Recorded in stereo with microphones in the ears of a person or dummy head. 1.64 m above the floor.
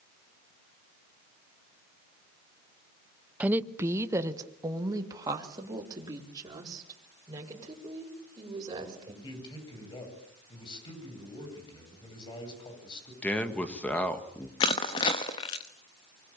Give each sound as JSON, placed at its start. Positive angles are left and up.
{"t": 3.4, "sound": "a woman speaking", "side_deg": -10, "distance_m": 0.7}
{"t": 9.2, "sound": "a man speaking", "side_deg": 25, "distance_m": 8.5}
{"t": 13.2, "sound": "a man speaking", "side_deg": 10, "distance_m": 2.5}
{"t": 14.6, "sound": "crushing", "side_deg": 20, "distance_m": 1.1}